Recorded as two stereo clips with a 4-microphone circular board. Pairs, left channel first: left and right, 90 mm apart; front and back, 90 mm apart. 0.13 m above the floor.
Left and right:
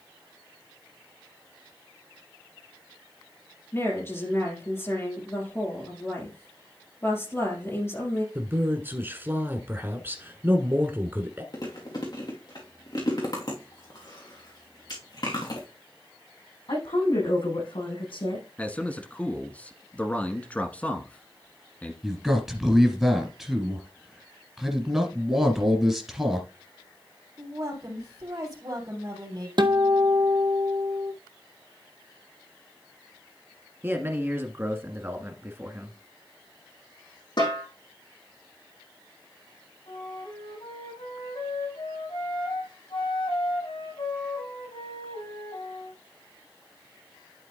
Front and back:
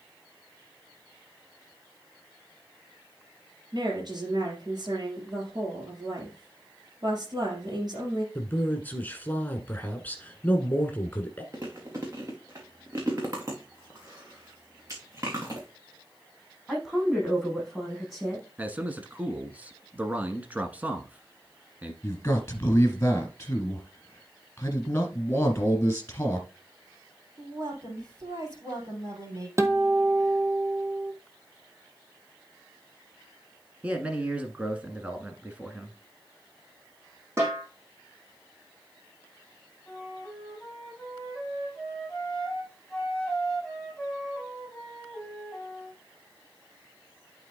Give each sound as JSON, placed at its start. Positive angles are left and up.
{"t": 3.7, "sound": "a woman speaking", "azimuth_deg": 150, "distance_m": 3.5}
{"t": 8.3, "sound": "a man speaking", "azimuth_deg": -50, "distance_m": 1.2}
{"t": 11.5, "sound": "chewing", "azimuth_deg": 125, "distance_m": 3.0}
{"t": 16.7, "sound": "a woman speaking", "azimuth_deg": 95, "distance_m": 5.0}
{"t": 18.6, "sound": "a man speaking", "azimuth_deg": 140, "distance_m": 1.1}
{"t": 22.0, "sound": "a man speaking", "azimuth_deg": -10, "distance_m": 1.5}
{"t": 27.4, "sound": "a woman speaking", "azimuth_deg": -140, "distance_m": 4.0}
{"t": 29.6, "sound": "a guitar", "azimuth_deg": -120, "distance_m": 0.6}
{"t": 33.8, "sound": "a man speaking", "azimuth_deg": -120, "distance_m": 1.4}
{"t": 37.4, "sound": "a snare drum", "azimuth_deg": 120, "distance_m": 5.0}
{"t": 39.9, "sound": "a flute", "azimuth_deg": 85, "distance_m": 2.5}